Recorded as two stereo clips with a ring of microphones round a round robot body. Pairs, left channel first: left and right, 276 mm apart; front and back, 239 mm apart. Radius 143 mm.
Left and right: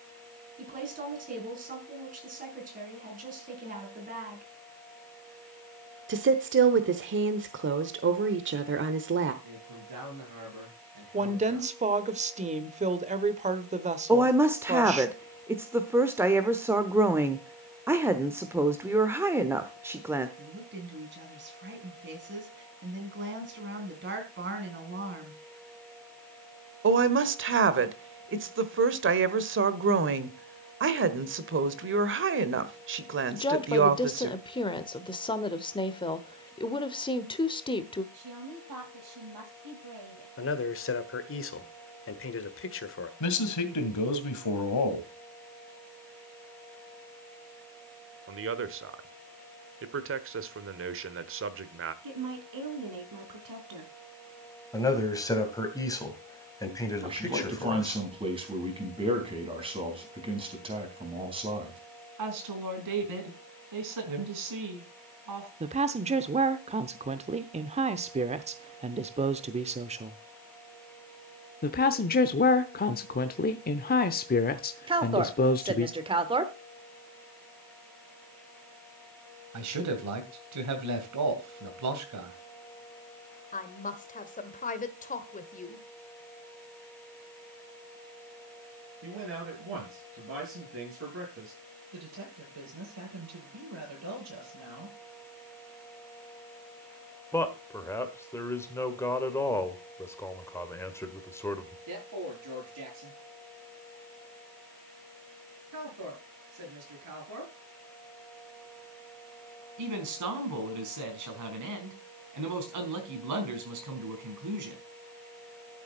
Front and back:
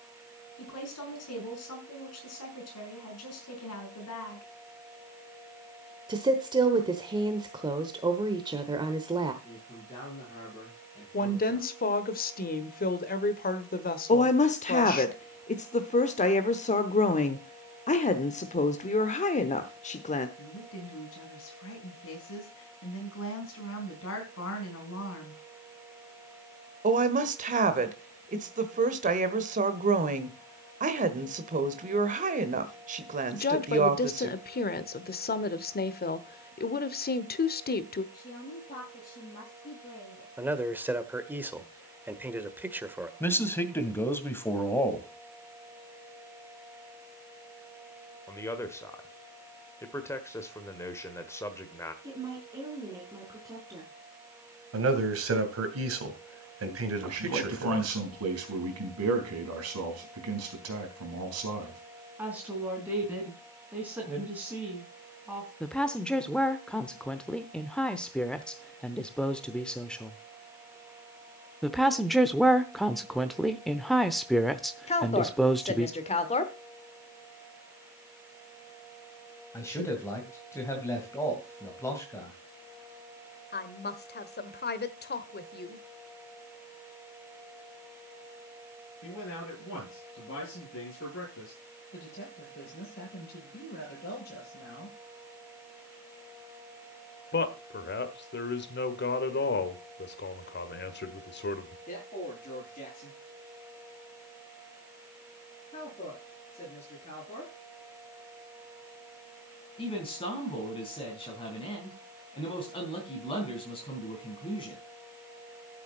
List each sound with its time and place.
0.6 s a woman speaking: 30° right, 6 m
6.1 s a woman speaking: 115° right, 1.0 m
9.4 s a man speaking: 75° right, 6 m
11.1 s a woman speaking: 35° right, 1.3 m
14.1 s a woman speaking: 15° right, 1.0 m
20.4 s a woman speaking: 40° right, 4 m
26.8 s a woman speaking: 125° right, 1.3 m
33.3 s a woman speaking: 25° left, 1.1 m
38.1 s a woman speaking: 65° right, 9 m
40.4 s a man speaking: 100° left, 1.5 m
43.2 s a man speaking: 80° left, 2.5 m
48.3 s a man speaking: 75° right, 1.3 m
52.0 s a woman speaking: 100° right, 4.5 m
54.7 s a man speaking: 165° left, 3 m
57.0 s a man speaking: 160° right, 4 m
62.2 s a woman speaking: 95° right, 4.5 m
65.6 s a woman speaking: 80° right, 0.8 m
71.6 s a woman speaking: 90° left, 0.9 m
74.9 s a woman speaking: 35° right, 1.6 m
79.5 s a man speaking: 80° right, 2.5 m
83.5 s a woman speaking: 35° left, 1.4 m
89.0 s a man speaking: 45° right, 7.5 m
91.9 s a woman speaking: 60° right, 9 m
97.3 s a man speaking: 10° left, 1.7 m
101.9 s a man speaking: 65° right, 9 m
105.7 s a woman speaking: 70° right, 8 m
109.8 s a man speaking: 70° right, 4.5 m